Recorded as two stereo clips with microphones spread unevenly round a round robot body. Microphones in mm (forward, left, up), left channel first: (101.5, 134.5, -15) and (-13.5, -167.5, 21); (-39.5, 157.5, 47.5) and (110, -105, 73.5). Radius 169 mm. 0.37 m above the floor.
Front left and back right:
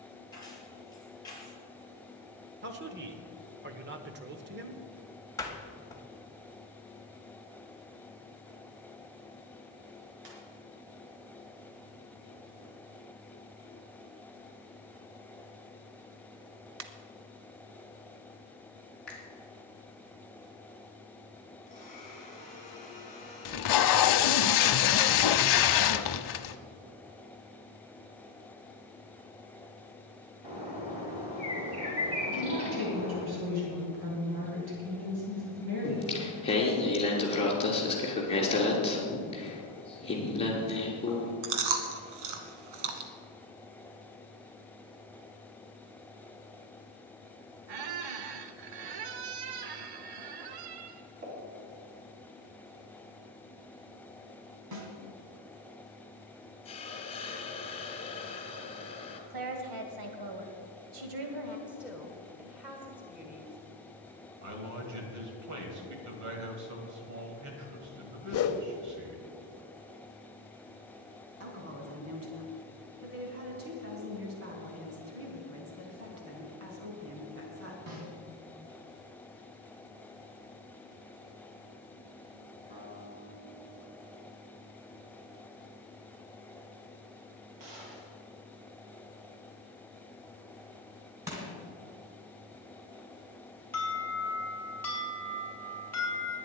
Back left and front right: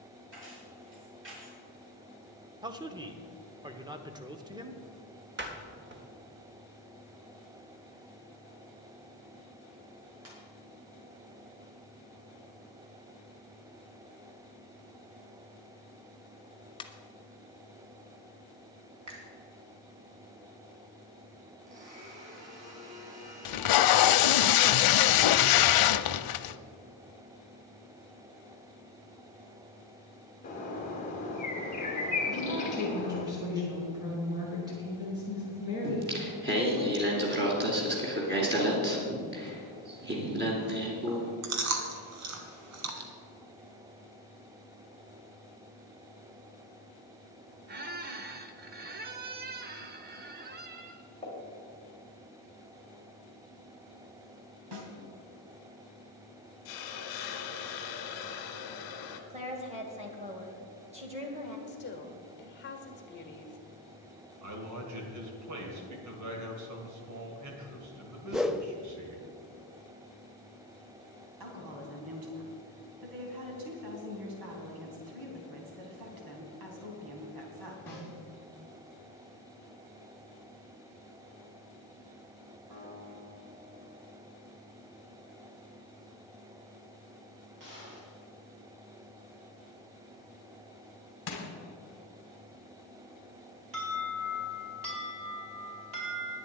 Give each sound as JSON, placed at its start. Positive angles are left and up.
{"t": 0.3, "sound": "keys jangling", "azimuth_deg": -10, "distance_m": 5.5}
{"t": 2.6, "sound": "a man speaking", "azimuth_deg": -130, "distance_m": 0.9}
{"t": 5.4, "sound": "a door slam", "azimuth_deg": -5, "distance_m": 1.7}
{"t": 10.2, "sound": "a ringtone", "azimuth_deg": -105, "distance_m": 5.0}
{"t": 16.8, "sound": "a ringtone", "azimuth_deg": -170, "distance_m": 0.6}
{"t": 19.1, "sound": "a finger snap", "azimuth_deg": -15, "distance_m": 3.0}
{"t": 21.7, "sound": "a blender", "azimuth_deg": 5, "distance_m": 6.0}
{"t": 23.4, "sound": "tape being pulled", "azimuth_deg": 105, "distance_m": 0.6}
{"t": 30.4, "sound": "a bird", "azimuth_deg": 175, "distance_m": 2.5}
{"t": 32.3, "sound": "a woman speaking", "azimuth_deg": -140, "distance_m": 6.0}
{"t": 35.8, "sound": "singing", "azimuth_deg": -5, "distance_m": 3.0}
{"t": 41.4, "sound": "chewing", "azimuth_deg": -105, "distance_m": 1.5}
{"t": 47.7, "sound": "a squeak", "azimuth_deg": -120, "distance_m": 0.8}
{"t": 51.2, "sound": "a pop", "azimuth_deg": -170, "distance_m": 3.5}
{"t": 54.7, "sound": "a snare drum", "azimuth_deg": -75, "distance_m": 2.5}
{"t": 56.6, "sound": "a hiss", "azimuth_deg": 145, "distance_m": 1.2}
{"t": 59.3, "sound": "a woman speaking", "azimuth_deg": -130, "distance_m": 2.0}
{"t": 61.7, "sound": "a woman speaking", "azimuth_deg": 160, "distance_m": 1.8}
{"t": 64.4, "sound": "a man speaking", "azimuth_deg": -80, "distance_m": 2.5}
{"t": 68.3, "sound": "a whoosh", "azimuth_deg": 30, "distance_m": 0.7}
{"t": 71.4, "sound": "a woman speaking", "azimuth_deg": -60, "distance_m": 4.0}
{"t": 77.9, "sound": "a snare drum", "azimuth_deg": -160, "distance_m": 3.5}
{"t": 82.7, "sound": "a guitar", "azimuth_deg": -40, "distance_m": 4.5}
{"t": 87.6, "sound": "a gunshot", "azimuth_deg": -115, "distance_m": 4.0}
{"t": 91.3, "sound": "crushing", "azimuth_deg": 165, "distance_m": 2.5}
{"t": 93.7, "sound": "an alarm", "azimuth_deg": -10, "distance_m": 5.5}